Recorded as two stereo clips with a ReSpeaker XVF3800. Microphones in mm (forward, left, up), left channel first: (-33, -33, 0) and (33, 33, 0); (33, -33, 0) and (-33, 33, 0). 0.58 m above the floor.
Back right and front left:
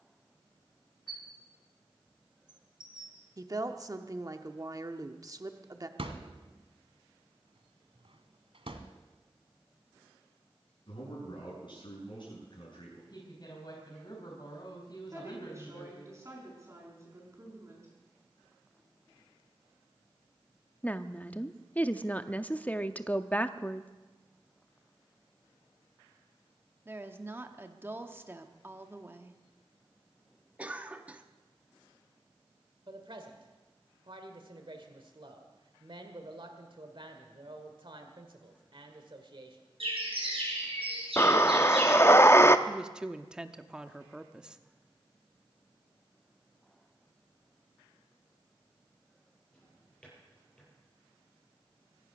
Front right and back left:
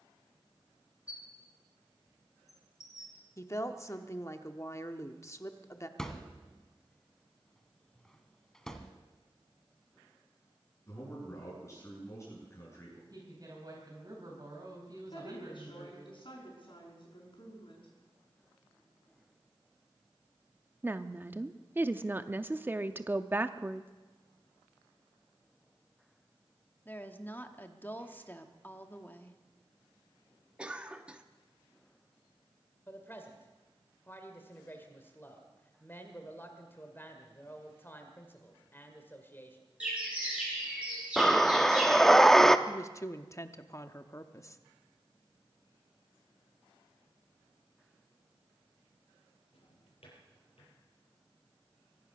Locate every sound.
1.1 s a squeak: 10° left, 2.5 m
3.4 s a woman speaking: 5° left, 0.9 m
6.0 s a thud: 40° left, 1.3 m
10.9 s a man speaking: 105° right, 7 m
13.1 s a woman speaking: straight behind, 3.5 m
15.1 s a woman speaking: 15° right, 5.5 m
20.8 s a woman speaking: 175° left, 0.6 m
26.9 s a woman speaking: 5° left, 1.0 m
30.6 s a cough: 85° left, 0.9 m
32.9 s a man speaking: 20° left, 1.7 m
39.8 s a bird: 60° left, 6.5 m
41.2 s breathing: 125° right, 0.6 m
42.7 s a woman speaking: 30° right, 0.7 m
49.5 s a drawer: 55° right, 7 m